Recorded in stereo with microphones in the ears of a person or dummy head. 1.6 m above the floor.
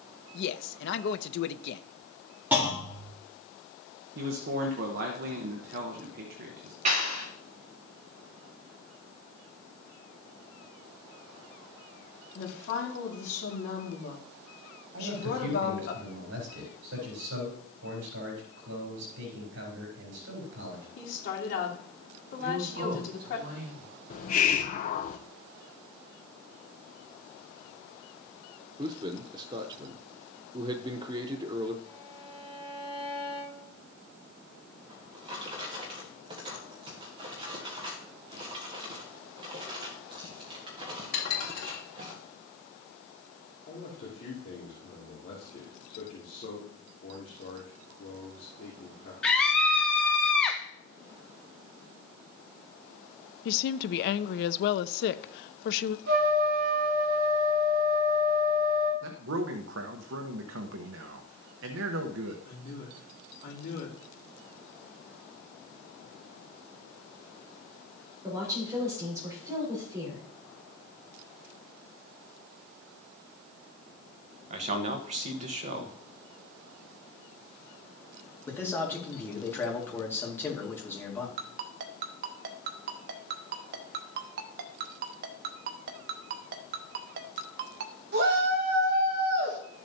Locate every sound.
0.3 s a man speaking: 60° left (ahead or behind), 0.7 m
2.5 s a clunk: 5° right (ahead or behind), 3 m
4.2 s a man speaking: 50° right (ahead or behind), 0.9 m
6.8 s a clap: 40° right (ahead or behind), 4.5 m
12.3 s a woman speaking: 65° left (ahead or behind), 2 m
14.9 s a man speaking: 80° right, 4 m
21.0 s a woman speaking: 65° left (ahead or behind), 3 m
22.4 s a woman speaking: 50° right (ahead or behind), 4.5 m
24.1 s a hiss: 45° left (ahead or behind), 0.7 m
28.8 s a man speaking: 25° right (ahead or behind), 0.8 m
31.9 s a violin: 30° right (ahead or behind), 3.5 m
34.9 s a drawer: 25° right (ahead or behind), 1.3 m
41.1 s dishes clattering: 55° left (ahead or behind), 3 m
43.7 s a man speaking: 45° left (ahead or behind), 2.5 m
49.2 s a scream: 10° left (ahead or behind), 0.6 m
53.5 s a woman speaking: 65° left (ahead or behind), 0.6 m
56.1 s a trumpet: 60° right (ahead or behind), 3.5 m
59.0 s a man speaking: 70° right (ahead or behind), 1.0 m
62.5 s a man speaking: 55° left (ahead or behind), 3 m
68.2 s a woman speaking: 15° right (ahead or behind), 5 m
74.5 s a man speaking: 40° right (ahead or behind), 1.3 m
78.5 s a man speaking: 15° left (ahead or behind), 2 m
81.4 s a ringtone: 55° right (ahead or behind), 0.8 m
88.1 s a shout: 50° right (ahead or behind), 2 m